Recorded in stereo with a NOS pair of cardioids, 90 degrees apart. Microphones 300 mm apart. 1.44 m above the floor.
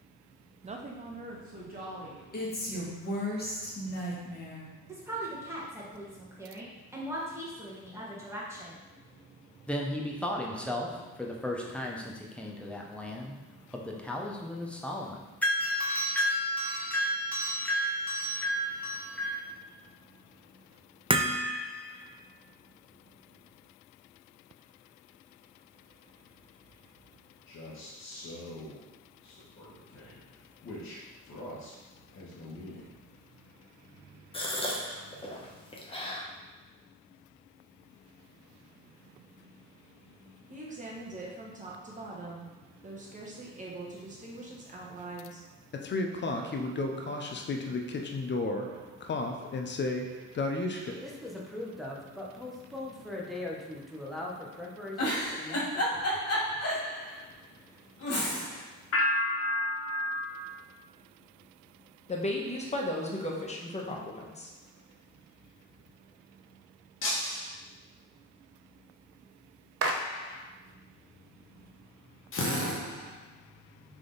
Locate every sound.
0.6 s a woman speaking: 20° right, 0.6 m; by 2.2 s 30° right, 2.5 m
2.3 s a woman speaking: 30° left, 1.7 m
4.9 s a woman speaking: 10° right, 1.6 m
9.7 s a man speaking: 5° left, 0.7 m
15.4 s a doorbell: 5° left, 1.3 m
21.1 s hammering: 20° right, 0.7 m
27.5 s a man speaking: 45° left, 1.2 m
34.3 s a gasp: 20° left, 0.9 m
40.5 s a woman speaking: 25° right, 1.1 m
45.7 s a man speaking: 40° left, 0.5 m
51.0 s a man speaking: straight ahead, 0.9 m
55.0 s a giggle: 55° left, 1.9 m
58.9 s a bell: 50° left, 0.8 m
62.1 s a woman speaking: 25° left, 0.9 m
67.0 s breaking glass: 45° left, 1.7 m
69.8 s a clap: 50° right, 0.6 m
72.3 s a drill: 45° left, 1.0 m